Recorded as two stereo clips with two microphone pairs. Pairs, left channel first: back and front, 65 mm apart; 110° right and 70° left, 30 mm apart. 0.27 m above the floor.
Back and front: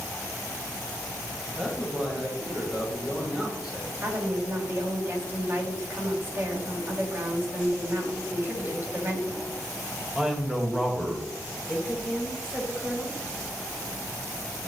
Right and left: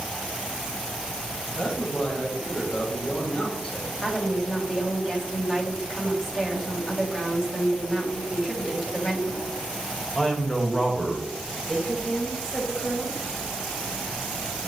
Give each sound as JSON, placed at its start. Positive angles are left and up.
{"t": 1.5, "sound": "a man speaking", "azimuth_deg": -70, "distance_m": 1.3}
{"t": 4.0, "sound": "a woman speaking", "azimuth_deg": -35, "distance_m": 1.8}
{"t": 10.2, "sound": "a man speaking", "azimuth_deg": -60, "distance_m": 1.3}
{"t": 11.7, "sound": "a woman speaking", "azimuth_deg": -100, "distance_m": 1.2}